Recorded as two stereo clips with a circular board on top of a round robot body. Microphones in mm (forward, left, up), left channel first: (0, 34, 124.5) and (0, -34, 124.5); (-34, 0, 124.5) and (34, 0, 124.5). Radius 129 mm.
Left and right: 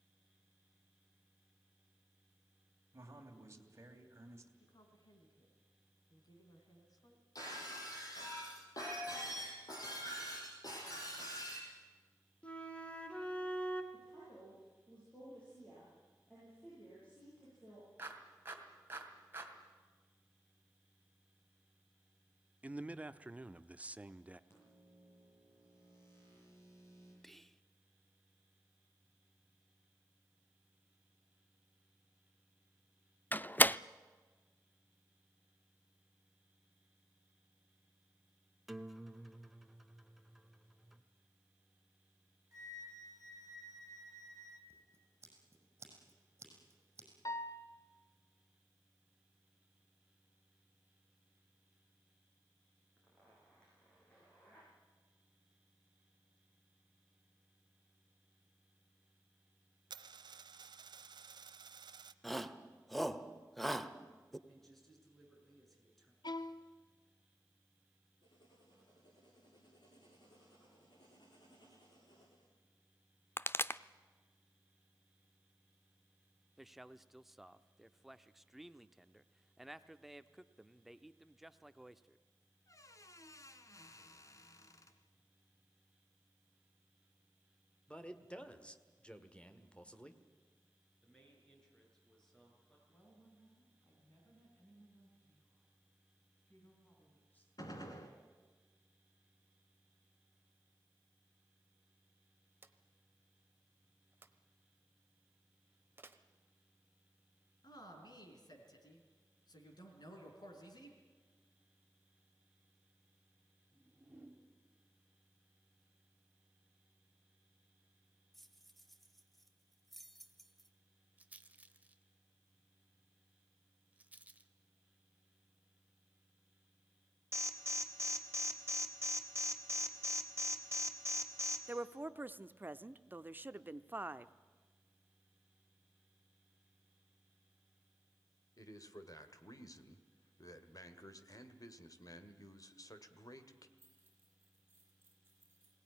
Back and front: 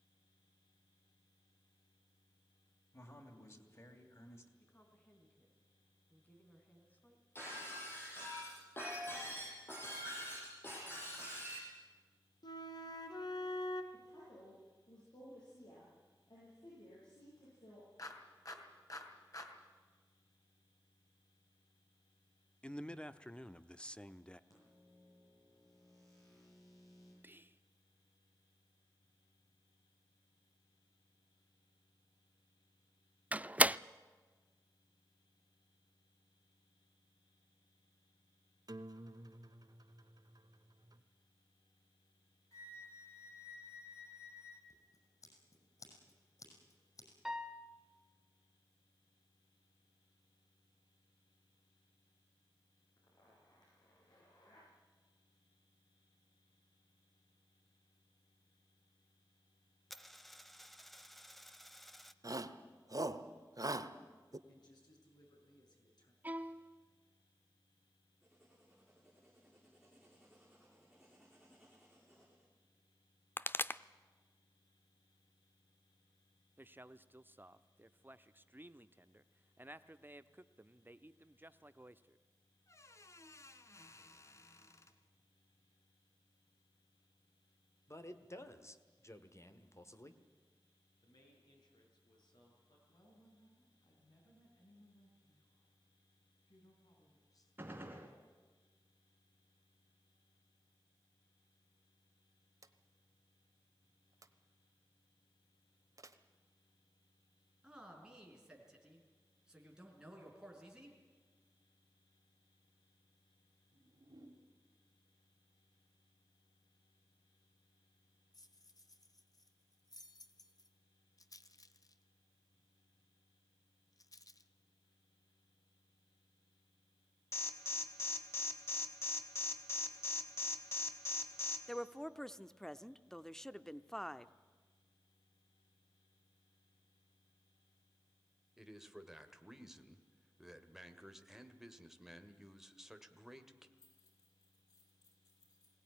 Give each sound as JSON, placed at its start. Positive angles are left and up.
{"t": 2.9, "sound": "a man speaking", "azimuth_deg": -135, "distance_m": 3.0}
{"t": 4.6, "sound": "a woman speaking", "azimuth_deg": 115, "distance_m": 3.5}
{"t": 7.3, "sound": "breaking glass", "azimuth_deg": 125, "distance_m": 8.0}
{"t": 12.4, "sound": "a flute", "azimuth_deg": 165, "distance_m": 2.5}
{"t": 13.9, "sound": "a woman speaking", "azimuth_deg": 165, "distance_m": 9.5}
{"t": 18.0, "sound": "a clap", "azimuth_deg": -150, "distance_m": 2.5}
{"t": 22.6, "sound": "a man speaking", "azimuth_deg": -125, "distance_m": 0.9}
{"t": 24.5, "sound": "a microwave", "azimuth_deg": 145, "distance_m": 9.5}
{"t": 27.2, "sound": "whispering", "azimuth_deg": 5, "distance_m": 0.9}
{"t": 33.3, "sound": "a door slam", "azimuth_deg": 50, "distance_m": 0.5}
{"t": 38.7, "sound": "a guitar", "azimuth_deg": -5, "distance_m": 1.1}
{"t": 42.5, "sound": "a flute", "azimuth_deg": -135, "distance_m": 3.0}
{"t": 44.7, "sound": "scissors", "azimuth_deg": -145, "distance_m": 6.0}
{"t": 47.2, "sound": "a piano", "azimuth_deg": 85, "distance_m": 1.6}
{"t": 53.0, "sound": "a zipper", "azimuth_deg": 165, "distance_m": 8.5}
{"t": 59.9, "sound": "a dropped coin", "azimuth_deg": -90, "distance_m": 0.6}
{"t": 62.2, "sound": "a shout", "azimuth_deg": 0, "distance_m": 1.5}
{"t": 64.5, "sound": "a man speaking", "azimuth_deg": 175, "distance_m": 6.5}
{"t": 66.2, "sound": "a violin", "azimuth_deg": 70, "distance_m": 0.7}
{"t": 68.2, "sound": "writing", "azimuth_deg": 85, "distance_m": 8.5}
{"t": 73.4, "sound": "a pop", "azimuth_deg": 135, "distance_m": 0.7}
{"t": 76.6, "sound": "a man speaking", "azimuth_deg": -5, "distance_m": 0.8}
{"t": 82.7, "sound": "a squeak", "azimuth_deg": 135, "distance_m": 1.1}
{"t": 87.9, "sound": "a man speaking", "azimuth_deg": 160, "distance_m": 1.8}
{"t": 91.0, "sound": "a man speaking", "azimuth_deg": 170, "distance_m": 6.5}
{"t": 92.9, "sound": "a woman speaking", "azimuth_deg": 155, "distance_m": 5.0}
{"t": 97.6, "sound": "a gunshot", "azimuth_deg": 60, "distance_m": 2.5}
{"t": 102.6, "sound": "a drawer", "azimuth_deg": -35, "distance_m": 1.2}
{"t": 107.6, "sound": "a man speaking", "azimuth_deg": 80, "distance_m": 4.5}
{"t": 113.7, "sound": "a whoosh", "azimuth_deg": -20, "distance_m": 2.5}
{"t": 118.3, "sound": "keys jangling", "azimuth_deg": 180, "distance_m": 1.9}
{"t": 121.2, "sound": "a rattle", "azimuth_deg": -155, "distance_m": 1.1}
{"t": 127.3, "sound": "an alarm", "azimuth_deg": -140, "distance_m": 3.0}
{"t": 131.7, "sound": "a woman speaking", "azimuth_deg": -105, "distance_m": 0.9}
{"t": 138.6, "sound": "a man speaking", "azimuth_deg": 85, "distance_m": 1.9}
{"t": 143.8, "sound": "keys jangling", "azimuth_deg": -155, "distance_m": 8.5}